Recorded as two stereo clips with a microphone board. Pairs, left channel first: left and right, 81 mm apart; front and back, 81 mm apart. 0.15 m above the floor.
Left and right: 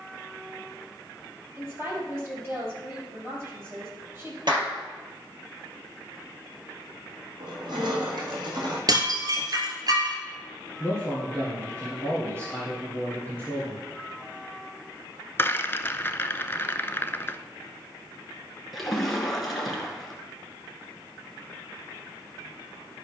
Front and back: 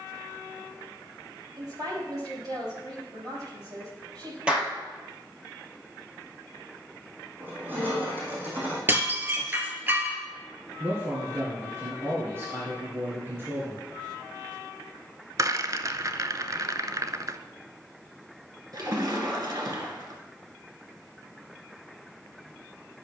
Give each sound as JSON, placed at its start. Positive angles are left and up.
{"t": 1.6, "sound": "a woman speaking", "azimuth_deg": -145, "distance_m": 5.0}
{"t": 4.5, "sound": "a clap", "azimuth_deg": -105, "distance_m": 2.5}
{"t": 7.4, "sound": "crushing", "azimuth_deg": -115, "distance_m": 3.5}
{"t": 8.9, "sound": "dishes clattering", "azimuth_deg": -120, "distance_m": 2.0}
{"t": 10.8, "sound": "a man speaking", "azimuth_deg": -135, "distance_m": 2.0}
{"t": 15.4, "sound": "a rattle", "azimuth_deg": 145, "distance_m": 0.5}
{"t": 18.7, "sound": "a splash", "azimuth_deg": 180, "distance_m": 1.9}